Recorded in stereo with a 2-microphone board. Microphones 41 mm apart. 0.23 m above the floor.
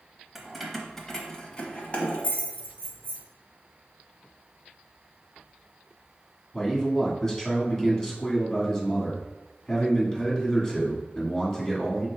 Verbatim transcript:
By evil luck, this child began to squeal about his mother, having been petted hitherto and wont to get all he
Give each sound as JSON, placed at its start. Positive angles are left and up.
{"t": 0.3, "sound": "keys jangling", "side_deg": -10, "distance_m": 0.8}
{"t": 6.5, "sound": "a man speaking", "side_deg": 15, "distance_m": 1.7}